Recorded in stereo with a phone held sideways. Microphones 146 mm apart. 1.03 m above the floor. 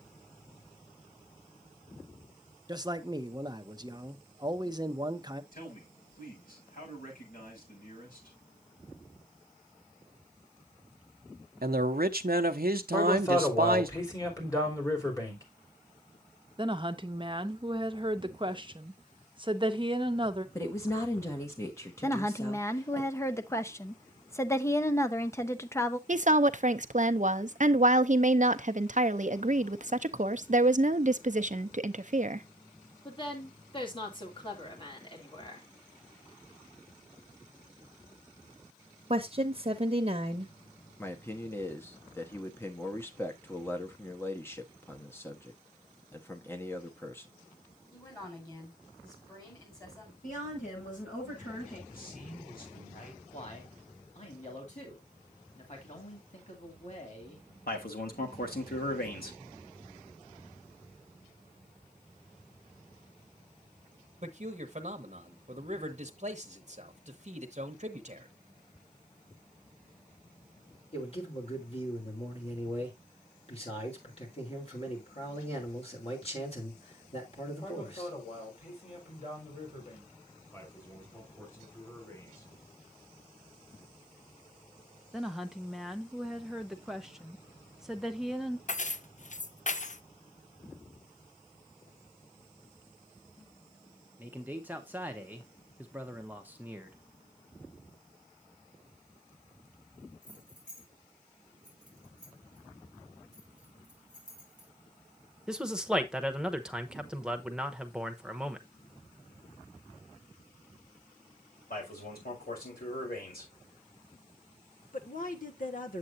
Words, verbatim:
Just like me when I was young, always in one kind... Tell me, please, how to recognize the nearest? And the rich men of his time despised... pacing up and down the riverbank. Then a hunting man, who had heard the question, said that he and another... But it was not in Johnny's nature to do so. Then a hunting man, who had heard the question, said that he and another intended to travel... He saw what Frank's plan was, and while he may not have entirely agreed with such a course, there was no disposition to interfere. But then, there's not so clever a man anywhere. Question seventy-nine. My opinion is that he would pay more respect to a letter from your ladyship upon this subject than from any other person. He went on again, his brain incessant. Beyond him was an overturned paper. The scene was right. Why? I'm yellow too. And if I could only think of a way... Life was once more coursing through her veins. Peculiar phenomenon, for the river displaces itself to feed its own tributary. It would give him a good view in the morning anyway, besides protecting him from any prowling animals that might chance in that part of the forest. Thought a while, pacing up and down the riverbank. Life was once more coursing through her veins. Then a hunting man, who had heard the question, said that he and an... Making dates outside, eh? His brother-in-law sneered. This was a slight that at another time Captain Blood would not have borne for a moment. Life was once more coursing through her veins. But why did that other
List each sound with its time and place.
2.7 s a man speaking: 25° right (ahead or behind), 0.7 m
5.5 s a man speaking: 65° left (ahead or behind), 8 m
11.6 s a man speaking: 80° right, 0.7 m
12.9 s a man speaking: 20° left (ahead or behind), 3 m
16.6 s a woman speaking: 35° right (ahead or behind), 0.8 m
20.6 s a woman speaking: 20° left (ahead or behind), 1.3 m
22.0 s a woman speaking: 20° left (ahead or behind), 0.8 m
26.1 s a woman speaking: 55° right (ahead or behind), 0.6 m
33.0 s a woman speaking: 35° left (ahead or behind), 2.5 m
39.1 s a woman speaking: 45° right (ahead or behind), 0.8 m
41.0 s a man speaking: 15° left (ahead or behind), 1.2 m
47.9 s a woman speaking: 25° left (ahead or behind), 5.5 m
50.2 s a woman speaking: 60° left (ahead or behind), 7 m
51.9 s a man speaking: 70° left (ahead or behind), 5.5 m
53.3 s a man speaking: 50° left (ahead or behind), 2.5 m
57.7 s a man speaking: 80° left, 1.8 m
64.2 s a man speaking: 50° right (ahead or behind), 1.0 m
70.9 s a man speaking: 40° left (ahead or behind), 3.5 m
77.6 s a man speaking: 45° left (ahead or behind), 4.5 m
80.5 s a man speaking: 20° left (ahead or behind), 5 m
85.1 s a woman speaking: 5° right (ahead or behind), 0.6 m
88.7 s keys jangling: 55° left (ahead or behind), 0.5 m
94.2 s a man speaking: 10° right (ahead or behind), 0.9 m
100.2 s keys jangling: 55° left (ahead or behind), 3.5 m
105.5 s a man speaking: 5° right (ahead or behind), 0.9 m
111.7 s a man speaking: 85° left, 5 m
114.9 s a woman speaking: 60° left (ahead or behind), 1.4 m